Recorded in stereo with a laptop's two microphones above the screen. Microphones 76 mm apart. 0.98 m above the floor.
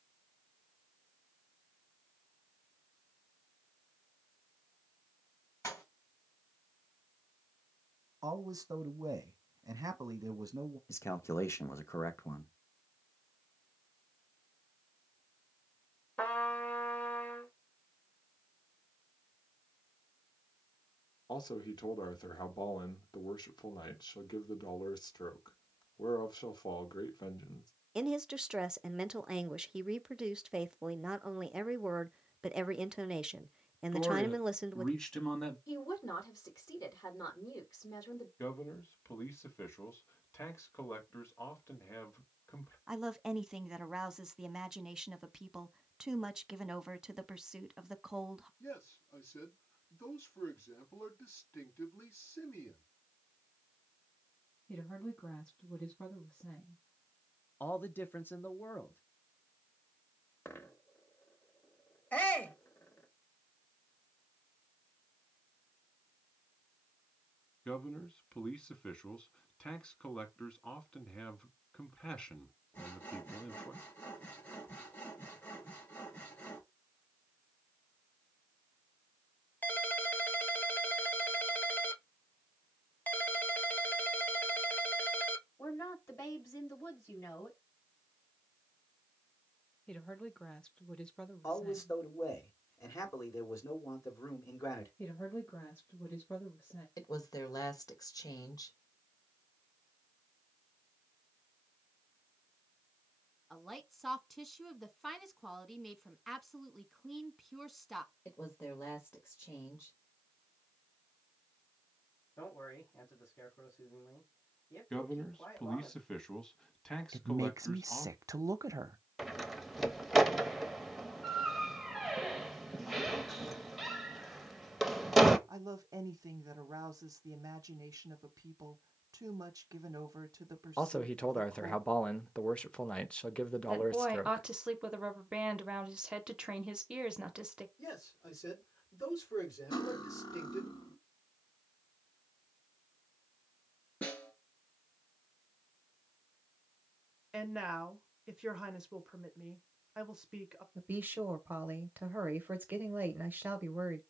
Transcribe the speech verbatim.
All was stowed away, and happily there was no... His calculation was a correct one. Also he told Arthur how Balin, the worshipful knight, shall give the dolorous stroke, whereof shall fall great vengeance. In his distress and mental anguish he reproduced faithfully not only every word, but every intonation, and the Chinaman listened with... reached him on that... He would not have succeeded had not Mewks measured the... Governors, police officials, tax collectors often have... Comp- I love anything that arouses the imagination of a people too much given over to the pursuit of the cold... Yes, I said, those, for example, are distinctively simian. Peter hardly grasped what his brother was saying. All the difference in the world. Hey! Governors, police officials, tax collectors often have compassion on the people in front. We're not the babes in the woods, you know. Peter hardly grasped what his brother was saying. All was stowed away, and happily there was no want of room in granite. Peter hardly grasped what his brother was saying. It was their last exchange. A light, soft tissue of the finest quality made from absolutely clean, pure stuff. It was their last exchange. Don't worry, answered the Scarecrow soothingly. Yep, governors, police officials, tax it collectors... It makes me sick to look at her. I love anything that arouses the imagination of a people too much given over to the pursuit. Also he told Arthur how Balin, the worshipful knight, shall give the dolorous stroke. That boy ought to sleep with a rubber band around his head to train his ears not to stick. Yes, I said, those, for example, are distinctive... And now, if your highness will permit me, I will speak of... But be sure, Polly, to hurry, for it's getting late and I shall be worried.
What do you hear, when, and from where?
5.6 s a pop: 40° left (ahead or behind), 3.5 m
8.2 s a man speaking: 55° right (ahead or behind), 0.9 m
10.9 s a man speaking: 40° left (ahead or behind), 0.6 m
16.2 s a trumpet: 20° left (ahead or behind), 1.0 m
21.3 s a man speaking: 75° left (ahead or behind), 1.0 m
27.9 s a woman speaking: 10° right (ahead or behind), 0.6 m
33.9 s a man speaking: 10° left (ahead or behind), 1.0 m
35.7 s a woman speaking: 45° left (ahead or behind), 2.5 m
38.4 s a man speaking: 35° left (ahead or behind), 1.7 m
42.9 s a woman speaking: 10° right (ahead or behind), 0.9 m
48.6 s a man speaking: 30° left (ahead or behind), 2.5 m
54.7 s a woman speaking: 15° left (ahead or behind), 1.4 m
57.6 s a man speaking: 25° left (ahead or behind), 0.5 m
60.5 s a dropped coin: 35° left (ahead or behind), 0.8 m
62.1 s a shout: 20° left (ahead or behind), 1.3 m
67.7 s a man speaking: 15° left (ahead or behind), 1.4 m
72.7 s sawing: 25° left (ahead or behind), 3 m
79.6 s a ringtone: 25° left (ahead or behind), 0.6 m
85.6 s a woman speaking: 35° left (ahead or behind), 3.5 m
89.9 s a woman speaking: 10° left (ahead or behind), 0.8 m
91.4 s a man speaking: 40° left (ahead or behind), 2.5 m
95.0 s a woman speaking: 30° left (ahead or behind), 1.6 m
97.0 s a woman speaking: 55° left (ahead or behind), 1.1 m
103.5 s a woman speaking: centre (ahead or behind), 1.1 m
108.2 s a woman speaking: 30° left (ahead or behind), 1.5 m
112.4 s a man speaking: 35° left (ahead or behind), 3 m
114.9 s a man speaking: 10° left (ahead or behind), 0.8 m
117.1 s a woman speaking: 50° right (ahead or behind), 0.6 m
119.2 s a door slam: centre (ahead or behind), 0.8 m
125.5 s a woman speaking: 50° right (ahead or behind), 0.6 m
130.8 s a man speaking: 15° left (ahead or behind), 0.8 m
133.7 s a woman speaking: 15° right (ahead or behind), 0.7 m
137.8 s a man speaking: 50° left (ahead or behind), 2.5 m
139.7 s cutlery clinking: 85° left, 1.3 m
144.0 s a snare drum: 20° left (ahead or behind), 2.5 m
147.3 s a woman speaking: 10° right (ahead or behind), 0.7 m
150.8 s a woman speaking: 25° right (ahead or behind), 0.8 m